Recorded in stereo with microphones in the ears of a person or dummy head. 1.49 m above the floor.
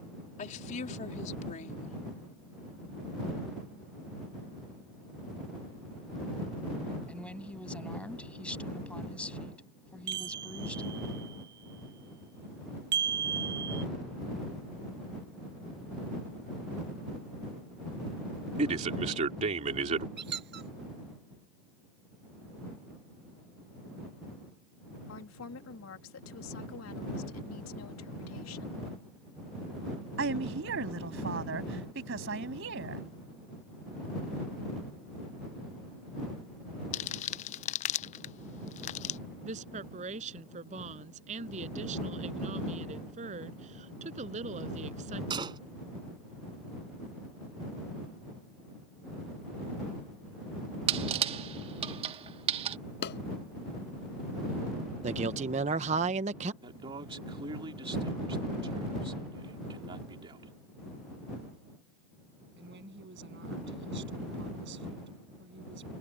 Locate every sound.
0.4 s a woman speaking: 40° left (ahead or behind)
7.1 s a woman speaking: 5° left (ahead or behind)
10.1 s a chime: 70° right (ahead or behind)
18.6 s a man speaking: 45° right (ahead or behind)
20.2 s a squeak: 70° right (ahead or behind)
25.1 s a woman speaking: 70° left (ahead or behind)
30.2 s a woman speaking: 90° right
36.9 s crumpling: 35° left (ahead or behind)
39.4 s a woman speaking: 50° right (ahead or behind)
45.3 s a door slam: 30° right (ahead or behind)
50.9 s crushing: 40° right (ahead or behind)
53.0 s a pop: 60° left (ahead or behind)
55.0 s a man speaking: 45° right (ahead or behind)
56.6 s a man speaking: 35° right (ahead or behind)
62.6 s a woman speaking: 75° right (ahead or behind)